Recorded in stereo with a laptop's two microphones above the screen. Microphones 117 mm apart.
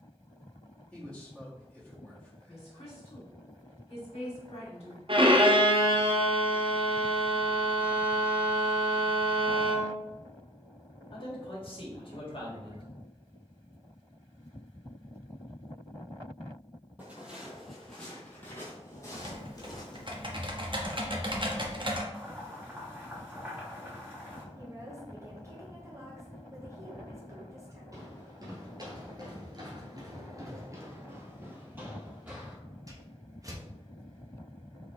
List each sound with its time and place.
0.9 s a man speaking: 5° left (ahead or behind), 1.5 m
2.5 s a woman speaking: 65° left (ahead or behind), 2.5 m
5.1 s a violin: 50° right (ahead or behind), 0.5 m
11.1 s a man speaking: 55° left (ahead or behind), 1.8 m
17.0 s footsteps: 15° right (ahead or behind), 1.3 m; by 20.1 s 40° left (ahead or behind), 1.9 m
19.1 s typing on a keyboard: 45° right (ahead or behind), 0.9 m
22.1 s boiling: 15° right (ahead or behind), 1.8 m
24.6 s a woman speaking: 25° right (ahead or behind), 0.7 m
27.9 s footsteps: 30° right (ahead or behind), 1.7 m; by 32.6 s 10° right (ahead or behind), 2 m
32.9 s a whoosh: 30° right (ahead or behind), 0.6 m